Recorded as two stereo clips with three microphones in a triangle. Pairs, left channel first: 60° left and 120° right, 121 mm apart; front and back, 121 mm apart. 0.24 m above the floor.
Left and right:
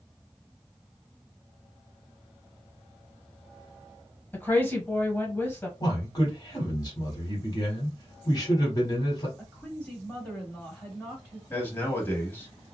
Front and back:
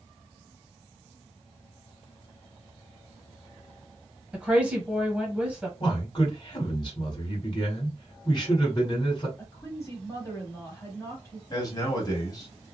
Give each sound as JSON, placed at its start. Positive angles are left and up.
{"t": 4.3, "sound": "a woman speaking", "azimuth_deg": 110, "distance_m": 1.0}
{"t": 5.8, "sound": "a man speaking", "azimuth_deg": 20, "distance_m": 1.5}
{"t": 9.4, "sound": "a woman speaking", "azimuth_deg": -5, "distance_m": 1.6}
{"t": 11.5, "sound": "a man speaking", "azimuth_deg": 5, "distance_m": 1.2}